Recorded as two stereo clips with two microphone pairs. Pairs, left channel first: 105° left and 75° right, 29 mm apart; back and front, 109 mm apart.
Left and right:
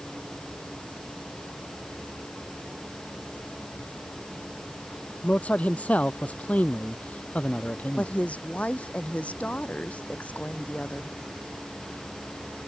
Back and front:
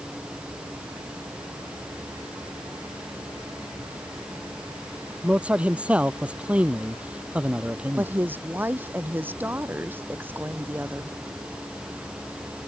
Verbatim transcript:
Mozart himself was plainly of another opinion. But his wife and his daughters, exclaimed the other.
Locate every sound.
5.2 s a man speaking: 75° left
8.0 s a woman speaking: 70° left